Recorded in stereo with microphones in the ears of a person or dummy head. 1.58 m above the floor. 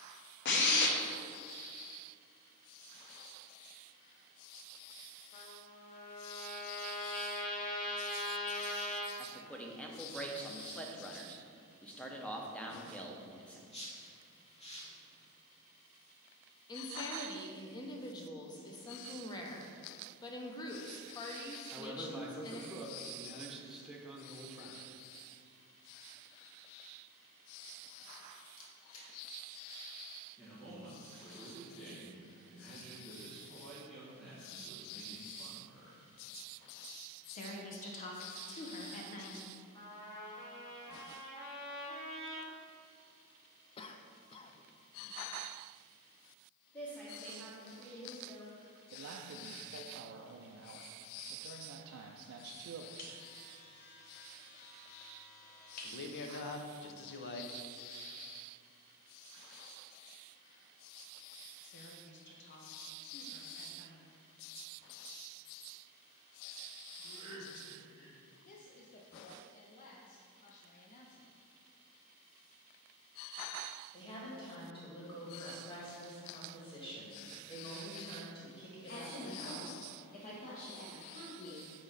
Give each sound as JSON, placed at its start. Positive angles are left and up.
{"t": 0.5, "sound": "a drill", "side_deg": 60, "distance_m": 0.6}
{"t": 5.3, "sound": "a trumpet", "side_deg": 50, "distance_m": 1.0}
{"t": 9.2, "sound": "a man speaking", "side_deg": 5, "distance_m": 0.7}
{"t": 13.7, "sound": "a whoosh", "side_deg": 30, "distance_m": 0.8}
{"t": 16.7, "sound": "a woman speaking", "side_deg": 20, "distance_m": 0.8}
{"t": 21.7, "sound": "a man speaking", "side_deg": -5, "distance_m": 0.9}
{"t": 28.6, "sound": "a camera shutter", "side_deg": 70, "distance_m": 1.5}
{"t": 30.4, "sound": "a man speaking", "side_deg": 5, "distance_m": 1.4}
{"t": 37.3, "sound": "a woman speaking", "side_deg": 45, "distance_m": 0.8}
{"t": 39.7, "sound": "a trumpet", "side_deg": 25, "distance_m": 1.7}
{"t": 43.8, "sound": "a cough", "side_deg": 30, "distance_m": 0.5}
{"t": 46.7, "sound": "a woman speaking", "side_deg": 10, "distance_m": 1.8}
{"t": 48.9, "sound": "a man speaking", "side_deg": -85, "distance_m": 0.5}
{"t": 53.0, "sound": "a buzzer", "side_deg": 50, "distance_m": 0.9}
{"t": 55.8, "sound": "a man speaking", "side_deg": 60, "distance_m": 0.7}
{"t": 61.6, "sound": "a woman speaking", "side_deg": 60, "distance_m": 1.0}
{"t": 67.0, "sound": "laughter", "side_deg": 50, "distance_m": 1.5}
{"t": 68.5, "sound": "a woman speaking", "side_deg": 45, "distance_m": 0.7}
{"t": 73.9, "sound": "a woman speaking", "side_deg": 30, "distance_m": 1.8}
{"t": 78.9, "sound": "a woman speaking", "side_deg": 45, "distance_m": 1.0}